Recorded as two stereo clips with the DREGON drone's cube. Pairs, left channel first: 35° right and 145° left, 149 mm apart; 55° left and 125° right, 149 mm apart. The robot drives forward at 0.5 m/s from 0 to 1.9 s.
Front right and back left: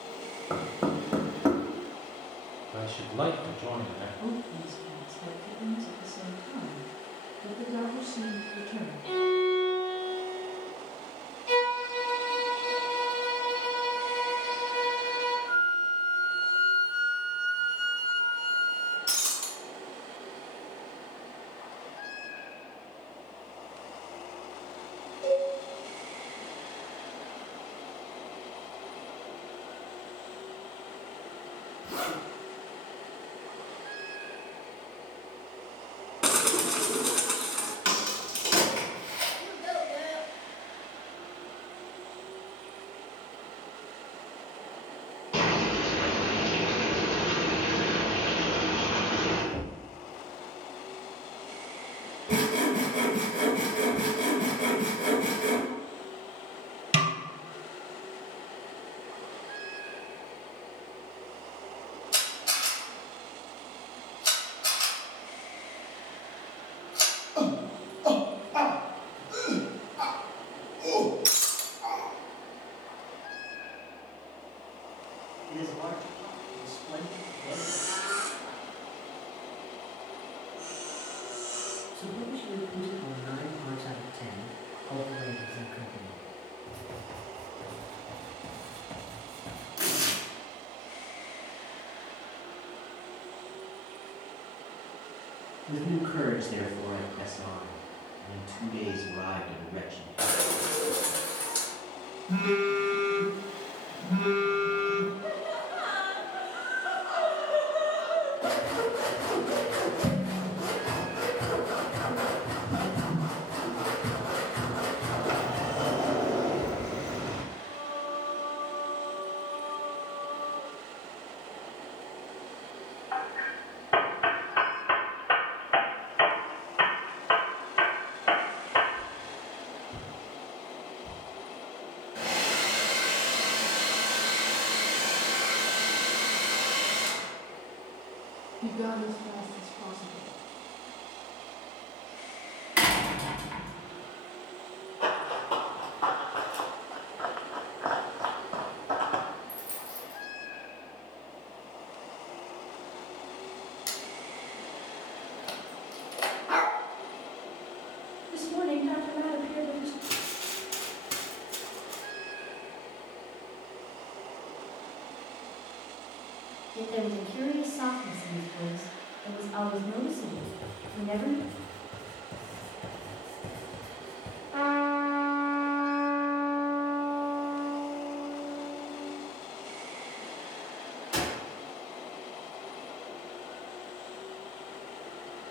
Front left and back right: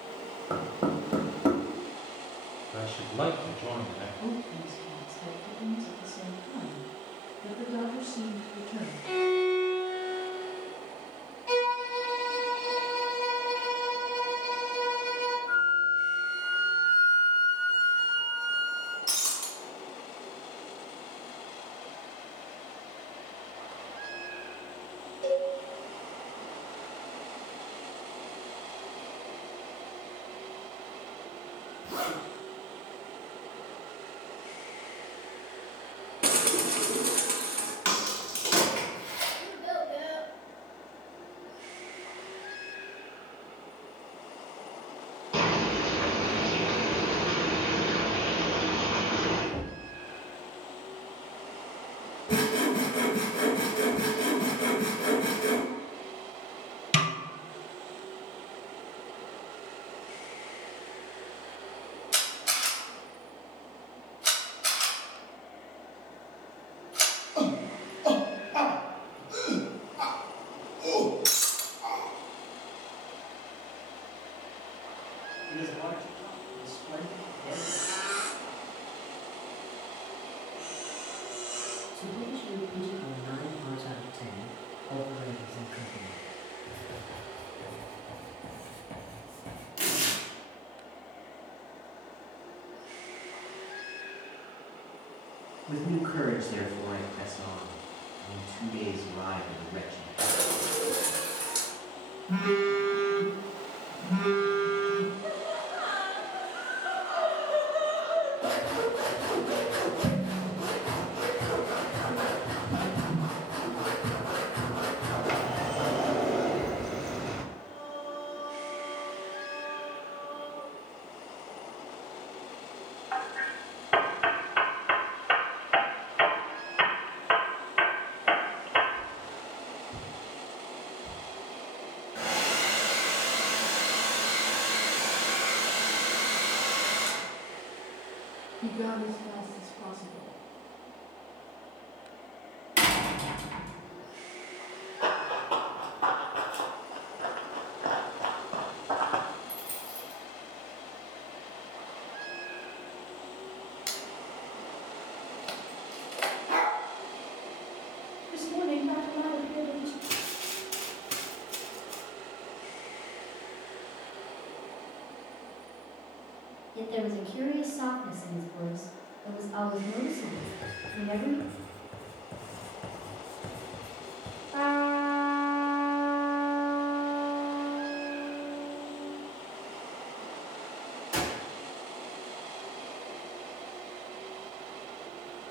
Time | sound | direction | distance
0.5 | knocking | 105° right | 0.6 m
2.7 | a man speaking | 130° left | 0.9 m
4.2 | a woman speaking | 130° left | 1.5 m
9.0 | a violin | 40° right | 0.8 m
11.5 | a violin | 125° left | 0.9 m
15.5 | a flute | 115° left | 1.9 m
19.1 | breaking glass | 115° left | 1.0 m
25.2 | a cowbell | 100° right | 0.7 m
31.8 | a zipper | 65° right | 1.6 m
36.2 | a bird | 125° right | 0.5 m
37.9 | a crack | 120° left | 1.8 m
39.4 | a child speaking | 120° right | 1.0 m
45.3 | boiling | 75° right | 1.5 m
49.5 | a thud | 125° left | 0.9 m
52.3 | sawing | 115° left | 0.6 m
56.9 | a snare drum | 100° left | 0.7 m
62.1 | a camera shutter | 35° right | 1.7 m
67.3 | a shout | 165° right | 1.7 m
71.2 | breaking glass | 145° left | 0.8 m
75.5 | a man speaking | 165° right | 1.3 m
77.5 | a squeak | 160° left | 0.6 m
81.9 | a man speaking | 105° right | 1.9 m
86.7 | writing | 120° right | 1.2 m
89.8 | tearing paper | 150° right | 0.8 m
95.7 | a man speaking | 130° left | 1.7 m
100.2 | a bird | 105° right | 1.1 m
102.3 | a phone buzzing | 50° right | 1.5 m
105.2 | laughter | 100° right | 0.9 m
108.4 | scissors | 95° right | 2.0 m
115.1 | a sliding door | 140° left | 0.5 m
117.5 | singing | 90° left | 0.8 m
123.1 | hammering | 50° right | 0.7 m
128.9 | a whoosh | 100° right | 1.2 m
132.2 | a hair dryer | 130° left | 2.0 m
138.6 | a woman speaking | 120° left | 1.6 m
142.8 | a door slam | 135° right | 1.1 m
145.0 | running footsteps | 80° right | 1.7 m
149.5 | a dropped coin | 65° right | 1.8 m
153.9 | a squeak | 25° right | 0.5 m
156.5 | a dog barking | 125° right | 0.8 m
158.3 | a woman speaking | 125° right | 1.3 m
160.0 | crumpling | 165° right | 0.6 m
166.7 | a woman speaking | 105° right | 1.2 m
170.4 | writing | 50° right | 0.8 m
174.5 | a trumpet | 175° right | 0.8 m
181.1 | a gunshot | 175° left | 2.0 m